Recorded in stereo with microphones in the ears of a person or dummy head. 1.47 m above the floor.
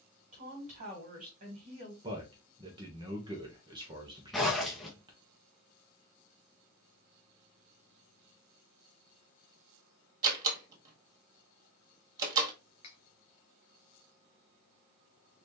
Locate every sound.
0.3 s a woman speaking: 45° right (ahead or behind), 2.5 m
2.0 s a man speaking: 25° right (ahead or behind), 1.1 m
4.3 s a zipper: centre (ahead or behind), 0.9 m
10.2 s a door slam: 25° right (ahead or behind), 1.5 m
12.8 s cutlery clinking: 25° left (ahead or behind), 0.6 m